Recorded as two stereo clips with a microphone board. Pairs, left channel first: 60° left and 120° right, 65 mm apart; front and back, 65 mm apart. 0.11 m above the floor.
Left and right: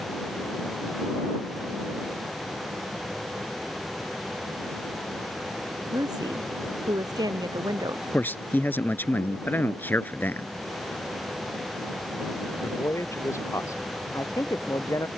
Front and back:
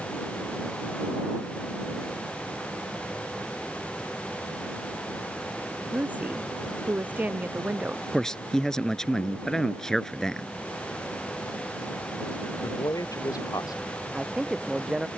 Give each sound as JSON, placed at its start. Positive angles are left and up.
{"t": 5.9, "sound": "a woman speaking", "azimuth_deg": -115}
{"t": 8.1, "sound": "a man speaking", "azimuth_deg": 75}
{"t": 12.6, "sound": "a man speaking", "azimuth_deg": 20}
{"t": 14.1, "sound": "a man speaking", "azimuth_deg": 95}